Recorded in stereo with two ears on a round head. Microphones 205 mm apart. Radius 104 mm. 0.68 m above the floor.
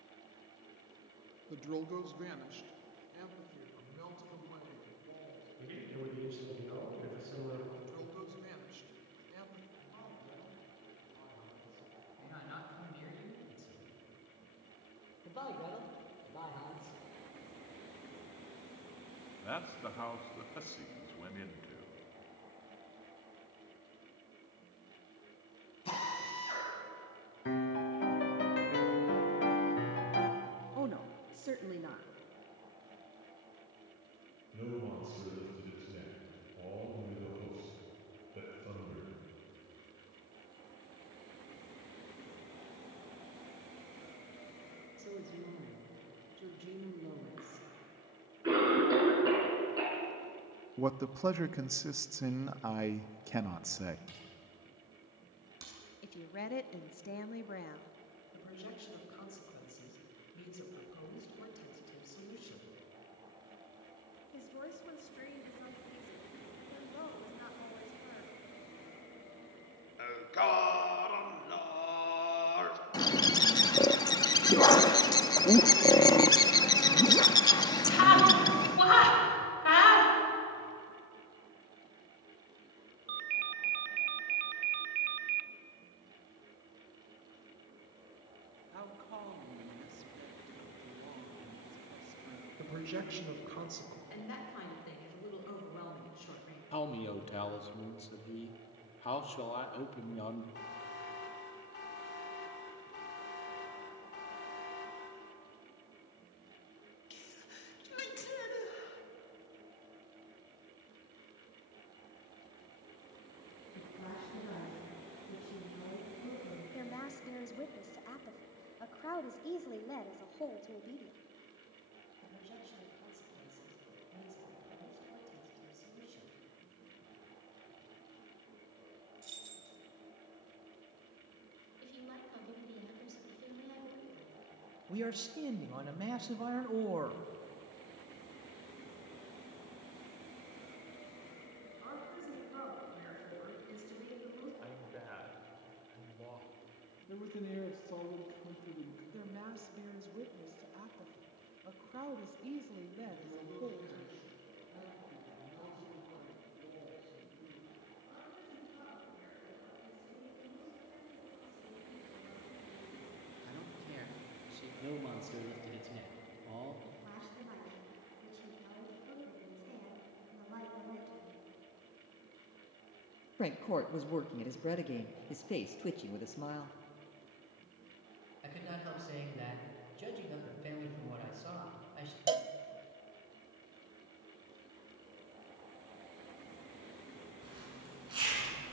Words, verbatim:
The drill goes vanished. Amphitheater melts away. Okay, it would be interesting to know if a similar... The drill goes vanished. Amphitheater... May I not come near you? Goodbye, Gretel. Goodbye, Hans. That's the house the Hussies went into. Oh no, certainly not. No monster lifted its neck, all only the host that thundered. So is mine, Georgina Lois. What the pleasure consists in, I cannot say. If you read it in Stanley Brown. The projection of consequences means a proposed or tentative solution. His voice when strained is unpleasing, when low is not always heard. Oh God The projection of consequence. And that kind of thing is a little overwhelming at short range. Tell me, O talisman, said he, how shall I open yon... Their mass bears witness to apathy. A crowd is easily led as a whole to obedience. The projection of consequences means a proposed or tentative solution. If you like, I'll give you the address of the family I work for. We are standing on a massive iron ore. Our present problem, Mayor Ford, is to make the most... I am bad. I'm lost. They're with an air of solid comfort and... Their mass bears witness to apathy. A crowd is easily led as a whole. I don't care. She... No monster lifted its neck. All... He flashed the knife, which he held crooked in his hand, and the light went into him. Frank Court was working at his bread again, his face twitching with a smile. I could not help saying that, judging of the family from what I saw, I should...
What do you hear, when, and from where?
1.5 s a woman speaking: 25° right (ahead or behind), 0.6 m; by 5.5 s 75° right (ahead or behind), 3.5 m
5.6 s a man speaking: 80° right, 9 m
7.8 s a woman speaking: 80° right, 2.5 m
9.8 s a man speaking: 80° right, 7 m
12.2 s a man speaking: 75° left (ahead or behind), 5 m
15.2 s a man speaking: 25° left (ahead or behind), 2.5 m
19.4 s a man speaking: 10° left (ahead or behind), 1.2 m
25.9 s a drill: 25° left (ahead or behind), 6.5 m
27.4 s a piano: 50° left (ahead or behind), 1.6 m
30.8 s a woman speaking: 55° right (ahead or behind), 0.8 m
34.5 s a man speaking: 30° right (ahead or behind), 3.5 m
45.0 s a woman speaking: 45° right (ahead or behind), 1.6 m
47.4 s a cough: 15° right (ahead or behind), 7 m
50.8 s a man speaking: 15° right (ahead or behind), 0.5 m
54.1 s a camera shutter: 15° right (ahead or behind), 7 m
56.0 s a woman speaking: 40° left (ahead or behind), 0.8 m
58.3 s a man speaking: 75° left (ahead or behind), 3.5 m
64.3 s a woman speaking: 50° left (ahead or behind), 1.6 m
70.0 s singing: 45° left (ahead or behind), 1.2 m
72.9 s a bird: 20° left (ahead or behind), 0.6 m
77.9 s a scream: 55° left (ahead or behind), 3 m
83.1 s a ringtone: 40° right (ahead or behind), 0.5 m
88.7 s a woman speaking: 55° right (ahead or behind), 1.6 m
92.6 s a man speaking: 50° right (ahead or behind), 2 m
94.1 s a woman speaking: 60° left (ahead or behind), 2 m
96.7 s a man speaking: 30° left (ahead or behind), 1.4 m
100.5 s a buzzer: 50° left (ahead or behind), 3 m
107.1 s a sneeze: 50° left (ahead or behind), 1.7 m
113.8 s a woman speaking: 80° left, 8.5 m
116.7 s a woman speaking: 15° left (ahead or behind), 1.0 m
122.2 s a man speaking: 30° right (ahead or behind), 3.5 m
129.2 s keys jangling: 55° right (ahead or behind), 1.9 m
131.8 s a woman speaking: 50° right (ahead or behind), 3.5 m
134.9 s a man speaking: 20° right (ahead or behind), 1.2 m
141.8 s a woman speaking: 55° right (ahead or behind), 6.5 m
144.6 s a man speaking: 5° right (ahead or behind), 3 m
147.1 s a man speaking: 35° left (ahead or behind), 1.3 m
149.1 s a woman speaking: 25° right (ahead or behind), 1.1 m
153.1 s a woman speaking: 50° right (ahead or behind), 8.5 m
158.1 s a woman speaking: 25° right (ahead or behind), 8 m
163.4 s a man speaking: 50° right (ahead or behind), 1.7 m
164.8 s a man speaking: 30° right (ahead or behind), 1.7 m
166.8 s a woman speaking: 55° right (ahead or behind), 5.5 m
173.4 s a woman speaking: 25° left (ahead or behind), 0.7 m
178.4 s a man speaking: 30° right (ahead or behind), 4 m
182.3 s a cowbell: 20° right (ahead or behind), 0.7 m
187.4 s a zipper: 20° right (ahead or behind), 6 m